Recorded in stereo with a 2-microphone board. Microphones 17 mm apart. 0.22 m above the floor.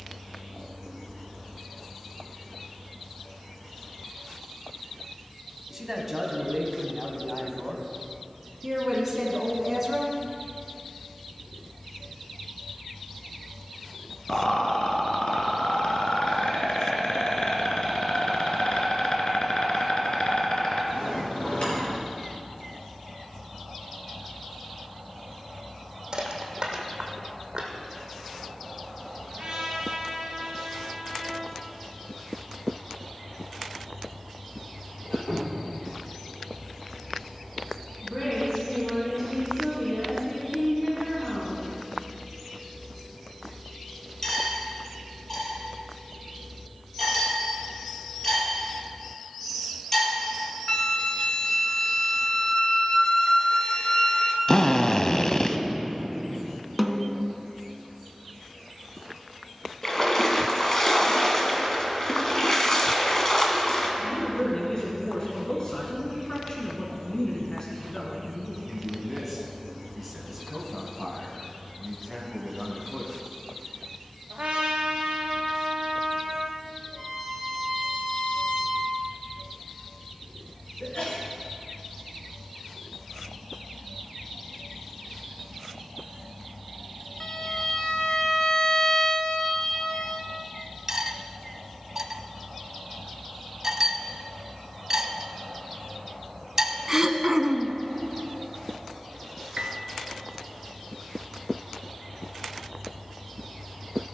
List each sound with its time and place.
5.7 s a man speaking: 20° right (ahead or behind), 1.5 m
8.6 s a woman speaking: 10° right (ahead or behind), 1.8 m
14.3 s a rattle: 55° left (ahead or behind), 1.6 m
20.9 s a bell: 65° left (ahead or behind), 4 m
26.1 s crushing: 45° right (ahead or behind), 1.8 m
29.3 s a trumpet: 45° right (ahead or behind), 3 m
35.0 s a squeak: 80° left, 4.5 m
38.0 s a woman speaking: 20° left (ahead or behind), 2.5 m
44.2 s cutlery clinking: 25° left (ahead or behind), 4 m
50.7 s a flute: 45° left (ahead or behind), 0.8 m
54.5 s a drill: 35° left (ahead or behind), 0.6 m
56.8 s a snare drum: 5° left (ahead or behind), 1.0 m
59.8 s a splash: 30° left (ahead or behind), 1.4 m
64.0 s a man speaking: 35° left (ahead or behind), 2 m
68.7 s a man speaking: centre (ahead or behind), 1.3 m
74.3 s a trumpet: 90° right, 1.9 m
77.0 s a violin: 25° left (ahead or behind), 3.5 m
80.8 s a sneeze: 65° left (ahead or behind), 3.5 m
87.2 s a violin: 35° left (ahead or behind), 1.2 m
90.9 s cutlery clinking: 25° right (ahead or behind), 0.7 m
96.9 s throat clearing: 25° right (ahead or behind), 0.7 m
99.6 s a piano: 75° right (ahead or behind), 0.8 m